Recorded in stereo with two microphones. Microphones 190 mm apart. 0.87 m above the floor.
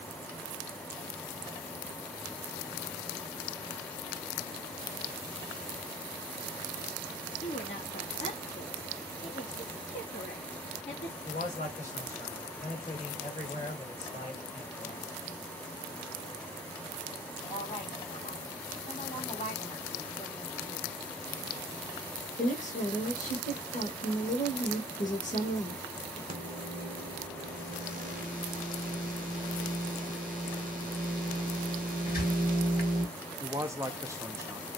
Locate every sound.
7.4 s a woman speaking: 40° left (ahead or behind), 1.3 m
11.2 s a man speaking: 40° left (ahead or behind), 2.5 m
17.5 s a woman speaking: 35° left (ahead or behind), 2.5 m
22.4 s a woman speaking: 40° left (ahead or behind), 1.1 m
26.3 s a microwave: 45° right (ahead or behind), 0.8 m
32.1 s a squeak: 55° left (ahead or behind), 0.8 m
33.4 s a man speaking: 15° right (ahead or behind), 0.6 m